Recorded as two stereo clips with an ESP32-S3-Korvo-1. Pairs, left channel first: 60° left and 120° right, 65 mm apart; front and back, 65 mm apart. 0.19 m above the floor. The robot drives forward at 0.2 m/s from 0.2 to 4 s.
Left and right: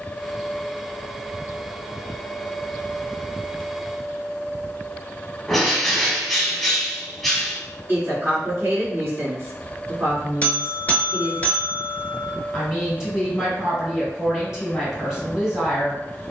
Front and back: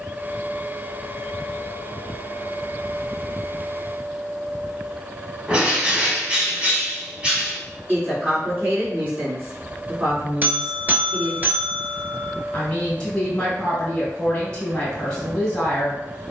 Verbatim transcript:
It's a complicated nuisance, DePaul communes. It is. I mean, to leave my property according to my personal desire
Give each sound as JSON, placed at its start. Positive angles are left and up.
{"t": 5.5, "sound": "a bird", "azimuth_deg": 145, "distance_m": 0.7}
{"t": 7.9, "sound": "a woman speaking", "azimuth_deg": -155, "distance_m": 1.9}
{"t": 10.4, "sound": "a buzzer", "azimuth_deg": 125, "distance_m": 0.6}
{"t": 12.5, "sound": "a woman speaking", "azimuth_deg": -50, "distance_m": 1.2}